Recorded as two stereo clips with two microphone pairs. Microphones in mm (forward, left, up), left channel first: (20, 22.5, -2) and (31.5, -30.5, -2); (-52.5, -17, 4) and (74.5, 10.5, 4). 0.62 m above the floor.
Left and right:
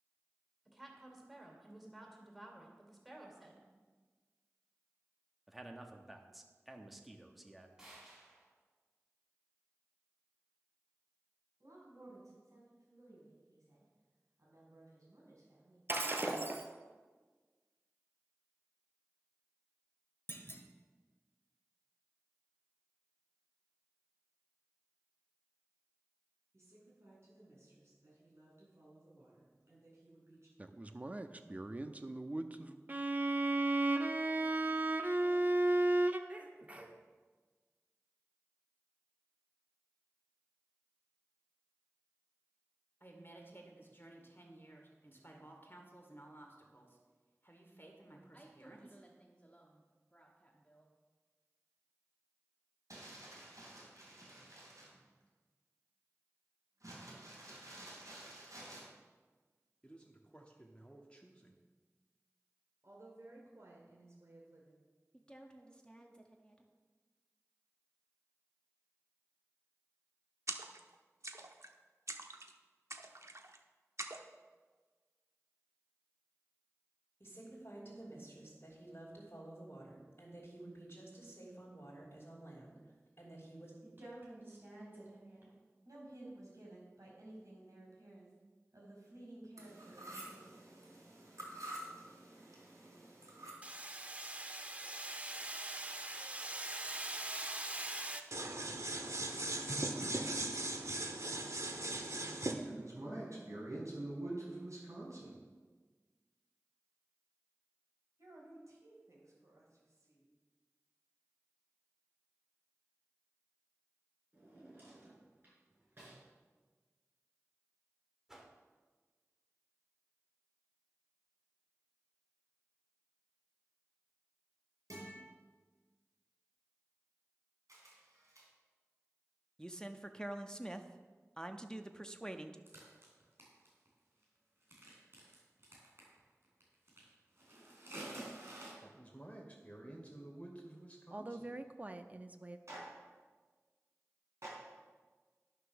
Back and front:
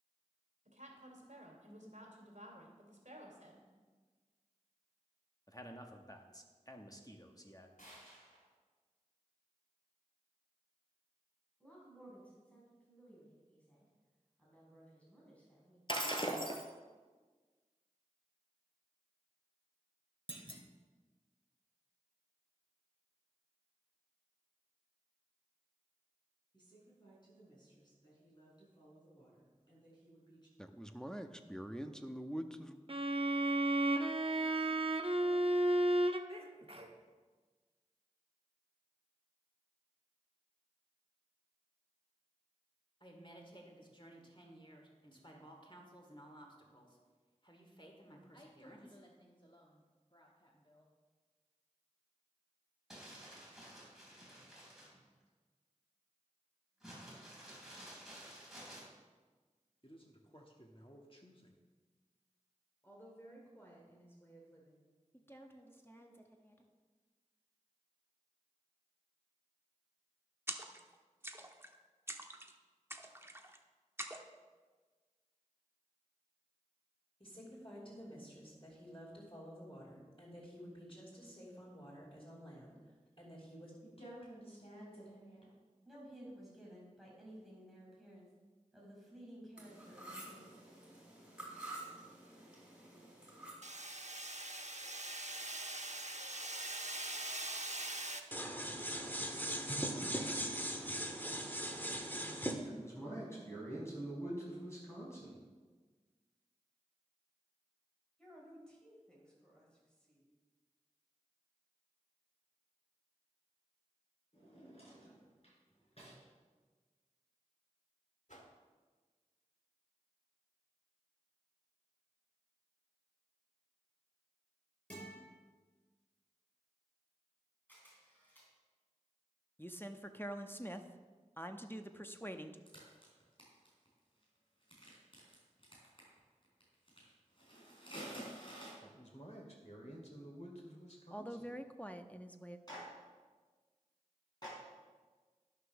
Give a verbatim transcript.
The cat caught a sparrow and was about to devour it, but the sparrow said, "I've had enough of bats and mosquitoes yet." Long Morganson sounded familiar, he said. A member of his mother's family. He signified to the mistress that he loved to follow the water, and that he would be... That was my experience in the woods of... I have meditated this journey ten years, in spite of all counsels and all obstacles. Have you faith in my perseverance? I told you to let things alone, growled Captain Bill. It isn't a question now of choosing. Although very quiet in his way of living. You don't understand, said Henrietta. He signified to the mistress that he loved to follow the water, and that he would be just as safe on water as on land, and that he was... You don't understand, said Henrietta. No hint was given, by anything in their appearance, of the fleeting character of the That was my experience in the woods of Wisconsin. Here are new tea things for us, you see. You send for Carolyn Smith. I'm to do the persuading. That was my experience in the woods of Wisconsin. Although very quiet in his way of...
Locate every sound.
0.7 s a woman speaking: 10° left, 2.5 m
5.5 s a man speaking: 165° right, 1.0 m
7.8 s a gunshot: 155° right, 4.5 m
11.6 s a woman speaking: 85° right, 4 m
15.9 s breaking glass: 120° right, 1.3 m
20.3 s a clunk: 145° left, 1.0 m
26.5 s a woman speaking: 110° right, 6 m
30.6 s a man speaking: 85° right, 0.6 m
32.9 s a violin: 25° right, 0.6 m
36.3 s a sneeze: 20° right, 1.3 m
43.0 s a woman speaking: 145° left, 2.0 m
48.3 s a woman speaking: 155° left, 1.0 m
52.9 s crumpling: 75° right, 3.5 m
59.8 s a man speaking: 165° left, 1.0 m
62.8 s a woman speaking: 95° right, 1.8 m
65.1 s a woman speaking: 150° left, 1.1 m
70.5 s a splash: 55° right, 0.8 m
77.2 s a woman speaking: 145° left, 3 m
83.8 s a woman speaking: 125° right, 3.5 m
85.8 s a woman speaking: 75° right, 5 m
89.6 s cutlery clinking: 70° right, 3.5 m
93.6 s hammering: 15° right, 0.7 m
98.3 s scissors: 90° right, 1.0 m
102.6 s a man speaking: 100° right, 5 m
108.2 s a woman speaking: 85° right, 4 m
114.3 s a drawer: 130° right, 5 m
118.3 s a whoosh: 160° right, 1.4 m
124.9 s a guitar: 90° right, 6 m
127.7 s a camera shutter: 90° right, 4 m
129.6 s a man speaking: 150° left, 0.6 m
132.7 s a crack: 120° right, 3.5 m
138.8 s a man speaking: 165° left, 2.5 m
141.1 s a woman speaking: 95° right, 0.6 m
142.7 s a clap: 110° right, 5.5 m